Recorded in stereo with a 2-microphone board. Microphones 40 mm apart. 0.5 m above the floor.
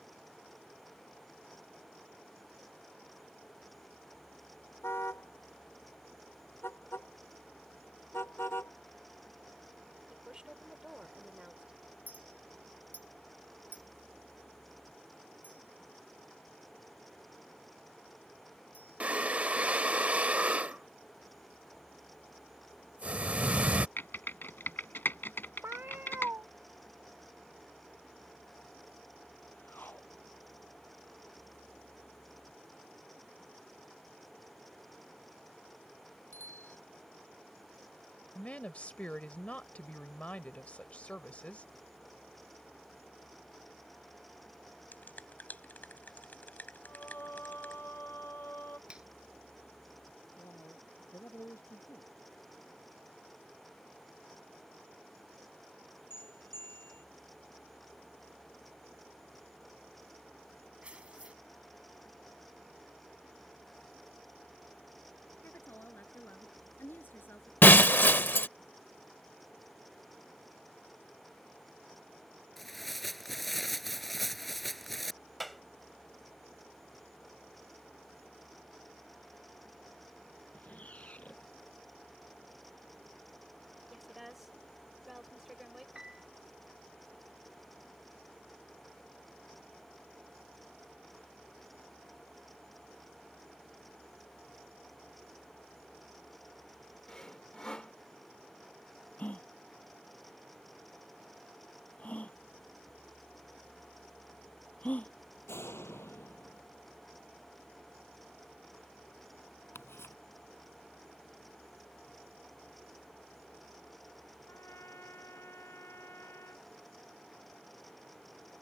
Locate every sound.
4.8 s a car horn: 75° left (ahead or behind); by 8.7 s 70° left (ahead or behind)
10.1 s a woman speaking: 20° right (ahead or behind)
12.1 s a clink: 45° left (ahead or behind)
19.0 s breathing: 35° right (ahead or behind)
24.0 s typing on a keyboard: 65° left (ahead or behind)
25.6 s a cat meowing: 60° right (ahead or behind)
29.5 s a whoosh: 50° left (ahead or behind)
36.3 s a bicycle bell: 60° left (ahead or behind)
38.4 s a woman speaking: 35° left (ahead or behind)
44.9 s a finger snap: 45° left (ahead or behind)
46.8 s singing: 60° left (ahead or behind)
48.9 s a finger snap: 25° right (ahead or behind)
50.4 s a man speaking: 70° left (ahead or behind)
56.1 s a bell: 70° left (ahead or behind)
60.8 s tearing paper: 30° right (ahead or behind)
65.4 s a woman speaking: 55° left (ahead or behind)
67.6 s breaking glass: 55° left (ahead or behind)
72.6 s tearing paper: 5° left (ahead or behind)
75.4 s a clap: centre (ahead or behind)
80.5 s a squeak: 35° left (ahead or behind)
83.9 s a woman speaking: 5° right (ahead or behind)
86.0 s a piano: 20° right (ahead or behind)
97.1 s sawing: 20° left (ahead or behind)
99.2 s a gasp: 35° left (ahead or behind)
105.5 s a door slam: 80° left
109.8 s ticking: 85° left
114.5 s a trumpet: 85° left